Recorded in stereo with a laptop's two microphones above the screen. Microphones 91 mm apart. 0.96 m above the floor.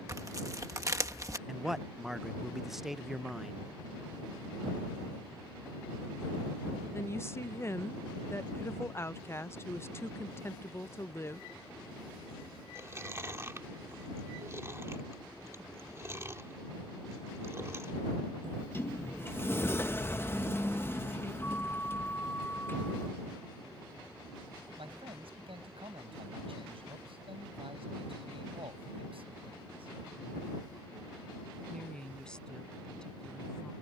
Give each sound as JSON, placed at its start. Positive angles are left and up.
{"t": 0.1, "sound": "tearing paper", "side_deg": -35}
{"t": 1.5, "sound": "a man speaking", "side_deg": -5}
{"t": 6.9, "sound": "a woman speaking", "side_deg": 30}
{"t": 12.8, "sound": "chewing", "side_deg": -30}
{"t": 18.4, "sound": "a sliding door", "side_deg": 25}
{"t": 24.8, "sound": "a man speaking", "side_deg": -85}
{"t": 31.7, "sound": "a woman speaking", "side_deg": 10}